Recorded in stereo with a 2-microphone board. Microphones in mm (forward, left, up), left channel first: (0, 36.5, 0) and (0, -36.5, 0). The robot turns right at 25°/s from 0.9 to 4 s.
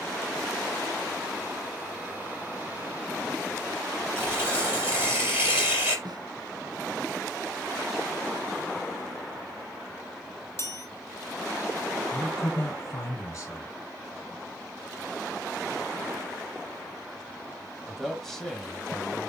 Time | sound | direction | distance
4.2 | tearing paper | 30° right (ahead or behind) | 4.5 m
6.0 | a snare drum | 70° right (ahead or behind) | 1.9 m
10.6 | a chime | 40° left (ahead or behind) | 1.3 m
12.1 | a man speaking | 45° left (ahead or behind) | 3.5 m
17.9 | a man speaking | 5° left (ahead or behind) | 1.6 m